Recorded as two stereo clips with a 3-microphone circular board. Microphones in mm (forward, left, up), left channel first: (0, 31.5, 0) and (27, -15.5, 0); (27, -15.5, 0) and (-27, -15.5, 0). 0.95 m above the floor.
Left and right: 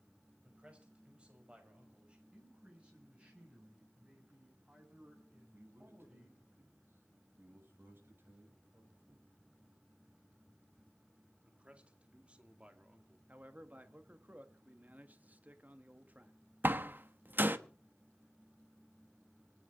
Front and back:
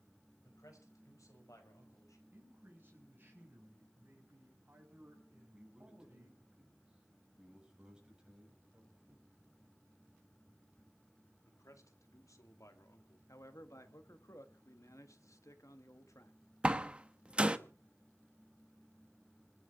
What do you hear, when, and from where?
0.4 s a man speaking: 10° left, 5.5 m
2.3 s a man speaking: 125° right, 5.5 m
5.3 s a man speaking: 105° right, 6 m
11.4 s a man speaking: 10° left, 2.5 m
13.3 s a man speaking: straight ahead, 1.7 m
16.6 s a door slam: 110° right, 1.0 m